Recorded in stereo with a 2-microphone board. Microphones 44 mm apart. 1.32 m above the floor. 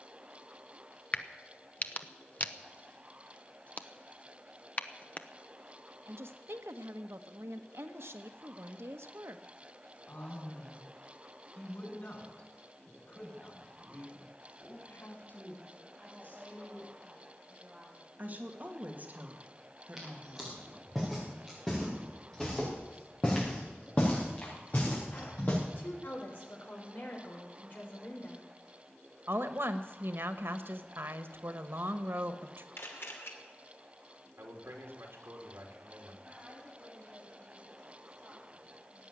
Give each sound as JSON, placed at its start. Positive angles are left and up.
{"t": 1.1, "sound": "a crack", "side_deg": 35, "distance_m": 0.8}
{"t": 6.1, "sound": "a woman speaking", "side_deg": -85, "distance_m": 1.1}
{"t": 10.1, "sound": "a woman speaking", "side_deg": 60, "distance_m": 8.0}
{"t": 14.6, "sound": "a woman speaking", "side_deg": 60, "distance_m": 3.5}
{"t": 16.0, "sound": "a woman speaking", "side_deg": -10, "distance_m": 7.0}
{"t": 18.2, "sound": "a woman speaking", "side_deg": -40, "distance_m": 2.5}
{"t": 20.0, "sound": "footsteps", "side_deg": -5, "distance_m": 7.5}
{"t": 25.7, "sound": "a woman speaking", "side_deg": 50, "distance_m": 4.0}
{"t": 29.3, "sound": "a woman speaking", "side_deg": -60, "distance_m": 1.3}
{"t": 32.8, "sound": "a camera shutter", "side_deg": 70, "distance_m": 2.5}
{"t": 34.4, "sound": "a man speaking", "side_deg": -70, "distance_m": 3.0}
{"t": 36.2, "sound": "a woman speaking", "side_deg": -15, "distance_m": 9.0}